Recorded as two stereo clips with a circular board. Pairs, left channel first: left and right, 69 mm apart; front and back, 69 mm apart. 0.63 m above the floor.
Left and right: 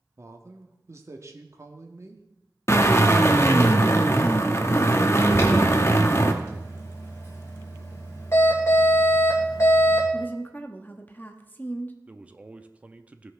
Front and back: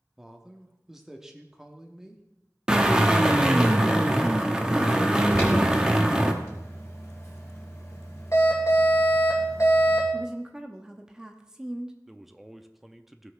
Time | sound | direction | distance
0.2 | a man speaking | 95° right | 1.0 m
2.7 | a drill | 105° left | 0.9 m
5.3 | an alarm | 40° left | 2.5 m
10.1 | a woman speaking | 105° left | 0.8 m
12.1 | a man speaking | 95° right | 0.5 m